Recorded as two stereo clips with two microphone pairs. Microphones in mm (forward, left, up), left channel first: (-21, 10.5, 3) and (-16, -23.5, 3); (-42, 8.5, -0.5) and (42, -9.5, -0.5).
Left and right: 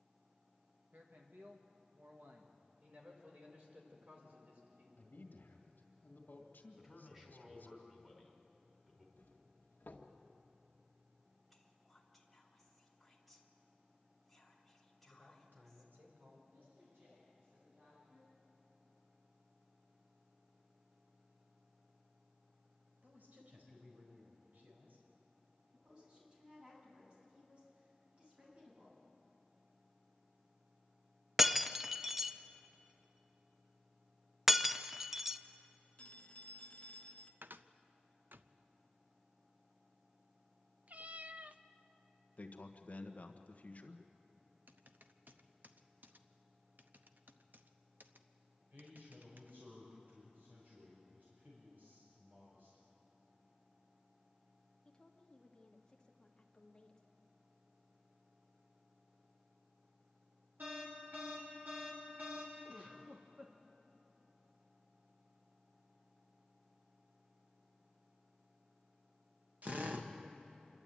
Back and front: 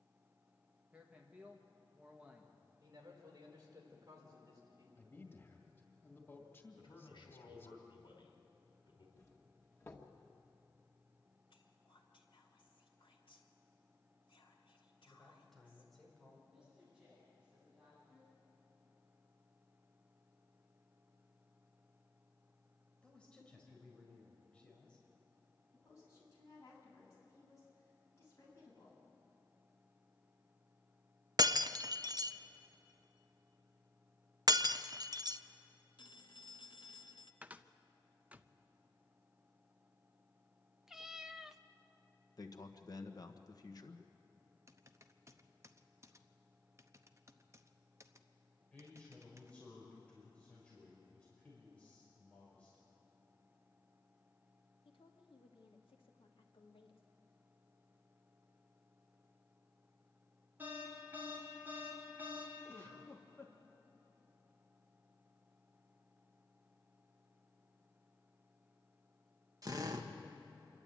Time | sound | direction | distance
0.9 | a man speaking | 85° right | 1.7 m
2.8 | a man speaking | 60° right | 5 m
5.0 | a man speaking | 105° left | 2.5 m
6.8 | a man speaking | 160° right | 5 m
9.2 | a doorbell | 110° left | 1.9 m
11.5 | whispering | straight behind | 3 m
15.1 | a man speaking | 105° right | 5 m
16.5 | a woman speaking | 90° right | 9.5 m
23.0 | a man speaking | 115° right | 4.5 m
25.7 | a woman speaking | 135° right | 7.5 m
31.4 | breaking glass | 5° right | 0.6 m
36.0 | a phone ringing | 145° left | 1.1 m
37.4 | a cupboard door | 85° right | 0.6 m
40.9 | a cat meowing | 95° right | 0.5 m
42.4 | a man speaking | 130° left | 1.4 m
44.7 | typing on a keyboard | 65° right | 0.9 m
48.7 | a man speaking | 115° right | 5.5 m
54.9 | a woman speaking | 160° left | 1.8 m
60.6 | an alarm | 80° right | 4 m
62.6 | a giggle | 130° right | 2.5 m
69.6 | a drill | 55° right | 1.5 m